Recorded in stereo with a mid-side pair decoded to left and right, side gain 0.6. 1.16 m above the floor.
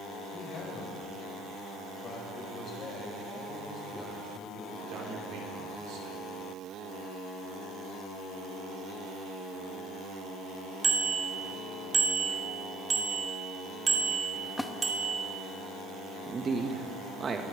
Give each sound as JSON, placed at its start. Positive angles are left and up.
{"t": 0.3, "sound": "a man speaking", "azimuth_deg": 60, "distance_m": 6.5}
{"t": 4.8, "sound": "a man speaking", "azimuth_deg": -65, "distance_m": 3.5}
{"t": 10.8, "sound": "a bicycle bell", "azimuth_deg": -30, "distance_m": 2.0}
{"t": 14.6, "sound": "a splash", "azimuth_deg": 5, "distance_m": 1.0}
{"t": 16.3, "sound": "a man speaking", "azimuth_deg": -35, "distance_m": 1.6}